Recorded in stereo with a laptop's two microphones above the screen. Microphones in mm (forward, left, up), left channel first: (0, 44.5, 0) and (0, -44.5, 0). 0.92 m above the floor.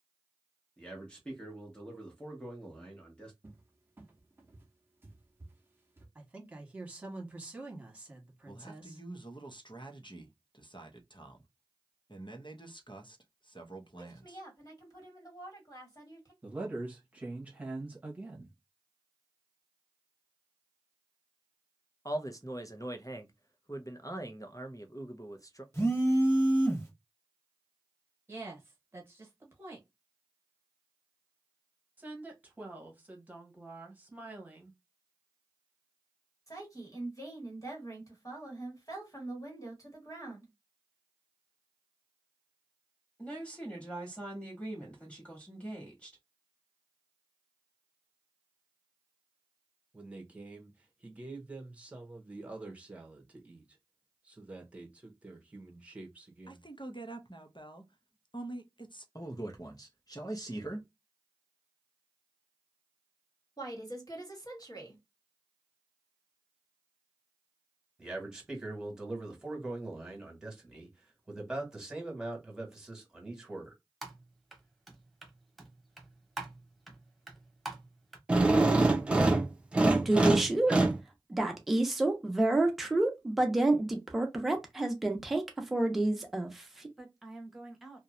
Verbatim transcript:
The average speaker will deliver the foregoing line on desk. I think I hear someone pursuing us, said the princess. We'll have to use a little strategy, decided Tom. And then they discussed several plans. Lift me up and I can put him in the water glass on your table. The letters change hands again. All this noise annoyed Hank, who had been eyeing the army of Oogaboo with strong... Yes, that's just the point. Send at twelve, said Danglars, smiling. Psyche, in vain endeavoring to follow him, fell from the window to the ground. No sooner did I sign the agreement than she got engaged. When they came, he gave them some of the other salad to eat, so that they took their human shapes again. I think I'll get up now, Belle. Only it's... I will go at once. Shall I see her? Why, it is as good as a century. The average speaker will deliver the foregoing line on destiny with about the same amount of emphasis on each word. To be sure, that is so very true, but then the portrait has been taken for this... Uh, but I am going out.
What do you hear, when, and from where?
0.8 s a man speaking: 10° left (ahead or behind), 0.8 m
3.4 s a cupboard door: 25° right (ahead or behind), 0.6 m
6.2 s a woman speaking: 15° right (ahead or behind), 1.3 m
8.4 s a man speaking: 65° left (ahead or behind), 0.6 m
13.9 s a woman speaking: 40° left (ahead or behind), 1.7 m
16.4 s a man speaking: 15° right (ahead or behind), 1.1 m
22.1 s a man speaking: 40° left (ahead or behind), 0.5 m
25.7 s a phone buzzing: 30° left (ahead or behind), 0.6 m
28.3 s a woman speaking: 30° right (ahead or behind), 1.0 m
32.0 s a woman speaking: 20° right (ahead or behind), 1.1 m
36.5 s a woman speaking: 40° left (ahead or behind), 1.2 m
43.2 s a woman speaking: 15° left (ahead or behind), 1.7 m
49.9 s a man speaking: 15° right (ahead or behind), 0.8 m
56.5 s a woman speaking: 65° left (ahead or behind), 0.6 m
59.1 s a man speaking: 45° left (ahead or behind), 0.6 m
63.6 s a woman speaking: 45° left (ahead or behind), 1.5 m
68.0 s a man speaking: 10° right (ahead or behind), 1.5 m
74.0 s typing on a keyboard: centre (ahead or behind), 0.9 m
78.3 s a drill: 15° right (ahead or behind), 0.6 m
80.0 s a woman speaking: centre (ahead or behind), 0.6 m
87.0 s a woman speaking: 5° right (ahead or behind), 1.0 m